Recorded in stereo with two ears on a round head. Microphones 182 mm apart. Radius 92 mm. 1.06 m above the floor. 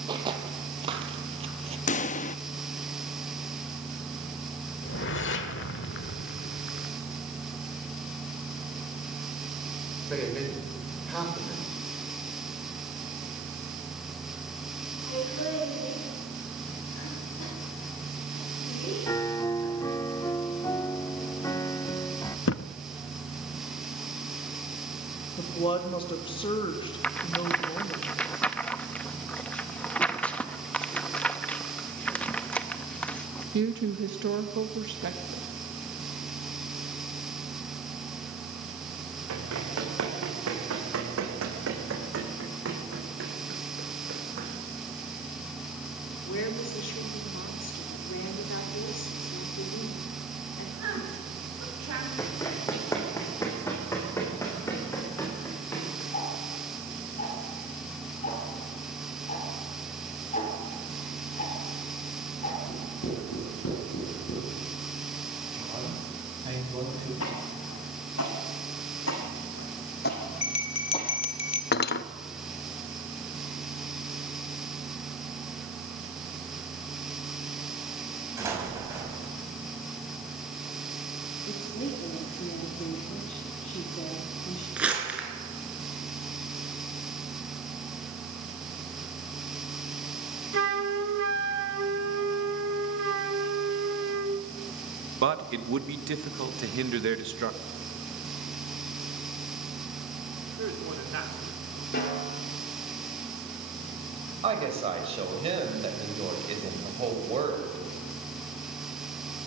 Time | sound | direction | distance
0.1 | footsteps | 25° right (ahead or behind) | 2.5 m
1.9 | a pop | 35° left (ahead or behind) | 0.6 m
4.8 | a whoosh | 60° left (ahead or behind) | 1.2 m
10.1 | a man speaking | centre (ahead or behind) | 5 m
15.1 | laughter | 80° left | 9.5 m
19.1 | a piano | 15° left (ahead or behind) | 0.6 m
22.5 | a thud | 65° left (ahead or behind) | 0.6 m
25.4 | a woman speaking | 25° left (ahead or behind) | 1.7 m
27.0 | a rattle | 5° left (ahead or behind) | 0.8 m
33.5 | a woman speaking | 55° right (ahead or behind) | 1.1 m
39.3 | running footsteps | 80° right | 5.5 m
46.2 | a woman speaking | 65° left (ahead or behind) | 3 m
50.8 | a woman speaking | 75° right (ahead or behind) | 8 m
52.2 | running footsteps | 15° left (ahead or behind) | 3.5 m
56.1 | ticking | 35° left (ahead or behind) | 4 m
62.7 | writing | 75° left (ahead or behind) | 7.5 m
65.5 | a man speaking | 25° right (ahead or behind) | 8.5 m
67.2 | footsteps | 75° left (ahead or behind) | 5 m
70.4 | a bell | 30° left (ahead or behind) | 0.8 m
71.7 | cutlery clinking | 50° left (ahead or behind) | 0.6 m
78.4 | an explosion | 15° right (ahead or behind) | 5.5 m
81.5 | a woman speaking | 35° left (ahead or behind) | 2.5 m
84.8 | crumpling | 5° right (ahead or behind) | 4 m
90.5 | a flute | 55° right (ahead or behind) | 1.3 m
95.2 | a man speaking | 60° right (ahead or behind) | 1.3 m
100.6 | a man speaking | 75° right (ahead or behind) | 3.5 m
101.9 | a snare drum | 50° left (ahead or behind) | 3.5 m
104.4 | a woman speaking | 30° right (ahead or behind) | 4 m